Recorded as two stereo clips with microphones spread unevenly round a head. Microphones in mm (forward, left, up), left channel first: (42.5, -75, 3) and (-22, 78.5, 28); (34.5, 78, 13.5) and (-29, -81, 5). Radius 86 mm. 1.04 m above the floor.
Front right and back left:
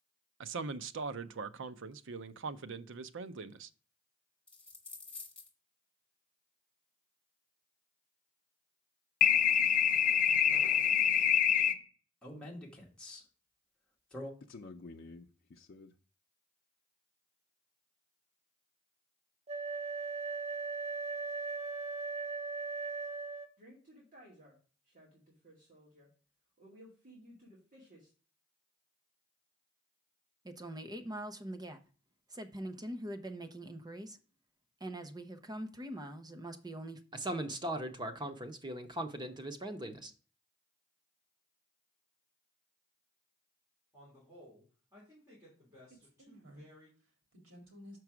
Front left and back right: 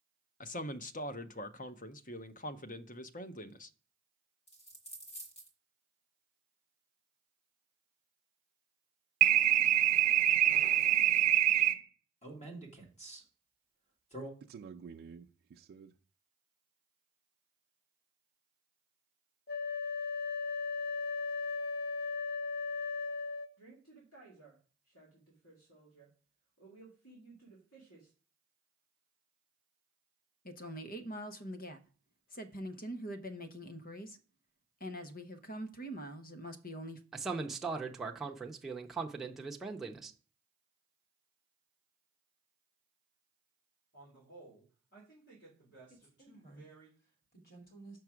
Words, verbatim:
I summoned Stoddard to our conference, feeling confident of his friendliness. Oh, mendicants. Throw. It's an ugly name, he said. Drink to the Kaiser, shouted the first soldier, or we'll feed you to the fishes. It's only eight miles from the Gap, said Pennington, who had been making inquiries. And as we have come three miles, it must be only... I summoned Stoddard to our conference, feeling confident of his friendliness. On the whole, I think they get the best it's of two very... The gentleness...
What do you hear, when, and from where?
0.4 s a man speaking: 115° left, 0.5 m
4.5 s a dropped coin: 20° left, 2 m
9.2 s an alarm: 75° right, 0.7 m
12.2 s a man speaking: 15° left, 1.8 m
14.4 s a man speaking: 90° right, 0.5 m
19.5 s a flute: 65° left, 0.7 m
23.6 s a woman speaking: 70° left, 2.5 m
30.4 s a woman speaking: 45° left, 0.8 m
37.1 s a man speaking: 165° left, 0.7 m
43.9 s a man speaking: 40° left, 4 m
45.9 s a woman speaking: 110° left, 2.5 m